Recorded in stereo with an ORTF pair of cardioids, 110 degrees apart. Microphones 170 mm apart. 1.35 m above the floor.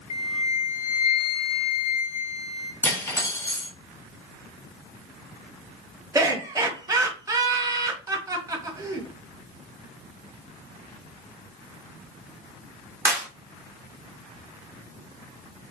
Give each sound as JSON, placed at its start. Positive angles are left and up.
{"t": 0.1, "sound": "a flute", "azimuth_deg": 35, "distance_m": 0.6}
{"t": 2.8, "sound": "cutlery clinking", "azimuth_deg": 15, "distance_m": 1.5}
{"t": 6.2, "sound": "laughter", "azimuth_deg": -20, "distance_m": 1.5}
{"t": 13.1, "sound": "a clap", "azimuth_deg": -20, "distance_m": 1.7}